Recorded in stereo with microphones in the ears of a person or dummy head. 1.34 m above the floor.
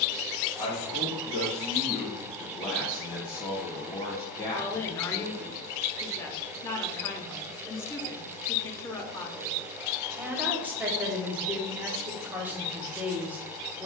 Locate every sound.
0.6 s a woman speaking: 80° left, 1.7 m; by 2.1 s 75° left (ahead or behind), 2.5 m
2.3 s a man speaking: 25° left (ahead or behind), 0.6 m
4.5 s a woman speaking: 10° left (ahead or behind), 0.7 m
10.2 s a woman speaking: 10° right (ahead or behind), 0.8 m